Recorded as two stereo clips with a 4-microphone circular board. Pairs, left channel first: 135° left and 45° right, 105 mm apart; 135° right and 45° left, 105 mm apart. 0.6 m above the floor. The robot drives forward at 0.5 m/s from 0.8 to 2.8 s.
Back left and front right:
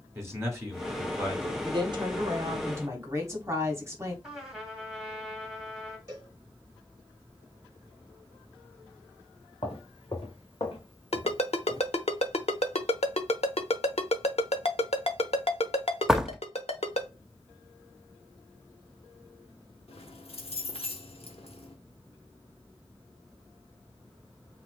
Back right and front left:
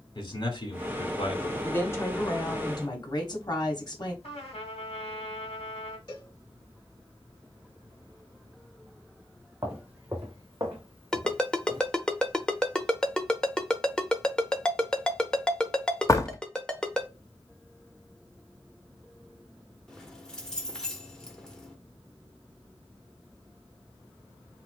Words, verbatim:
his nephew. Like, he then turned around and, to my great surprise, explained,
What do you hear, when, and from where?
0.1 s a man speaking: 105° right, 1.9 m; by 1.5 s 115° right, 2 m
1.6 s a woman speaking: 70° right, 1.2 m; by 4.1 s 105° right, 1.1 m
4.2 s a trumpet: 135° right, 1.6 m
6.1 s a cowbell: 100° right, 2.5 m
9.6 s footsteps: 115° left, 2.5 m; by 11.8 s 90° left, 1.1 m
11.1 s a ringtone: 145° left, 0.8 m
16.1 s a door slam: 130° right, 0.6 m
19.9 s keys jangling: 140° left, 0.9 m